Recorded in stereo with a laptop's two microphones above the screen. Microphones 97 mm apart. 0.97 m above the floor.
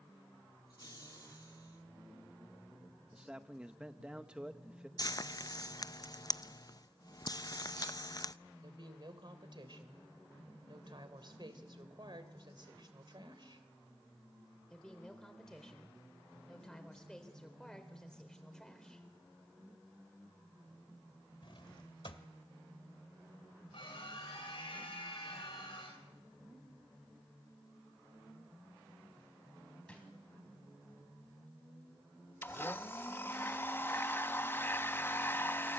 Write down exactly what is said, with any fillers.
The sapling is bent down to it and fit. There being no competition, no time or space is required for sensational trash. There being no competition, no time or space is required for sensational trash.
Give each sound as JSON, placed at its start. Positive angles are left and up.
{"t": 0.7, "sound": "laughter", "side_deg": 45, "distance_m": 1.9}
{"t": 3.1, "sound": "a man speaking", "side_deg": -10, "distance_m": 1.3}
{"t": 5.0, "sound": "frying", "side_deg": 40, "distance_m": 0.5}
{"t": 8.6, "sound": "a woman speaking", "side_deg": -50, "distance_m": 3.5}
{"t": 14.7, "sound": "a woman speaking", "side_deg": 5, "distance_m": 4.0}
{"t": 21.4, "sound": "a drawer", "side_deg": 60, "distance_m": 1.9}
{"t": 23.7, "sound": "a scream", "side_deg": 65, "distance_m": 5.5}
{"t": 29.9, "sound": "a drawer", "side_deg": 15, "distance_m": 4.0}
{"t": 32.4, "sound": "a blender", "side_deg": 20, "distance_m": 0.6}